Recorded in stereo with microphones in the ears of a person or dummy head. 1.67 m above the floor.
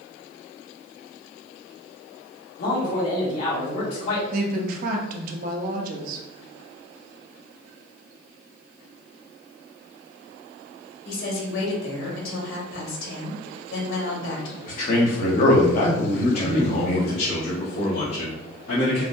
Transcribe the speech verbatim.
Long before the end of the hour, the work is quite... They've been tracked into my lodges. He says he waited there until half past ten, then went on back to... I was trained for it early back when we were returning home with the children before luncheon. I met a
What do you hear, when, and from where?
2.6 s a man speaking: 55° left (ahead or behind), 1.3 m
4.3 s a woman speaking: 55° right (ahead or behind), 0.6 m
11.1 s a woman speaking: 75° left (ahead or behind), 1.5 m
14.7 s a man speaking: 50° left (ahead or behind), 1.0 m
16.1 s a man speaking: 70° left (ahead or behind), 1.4 m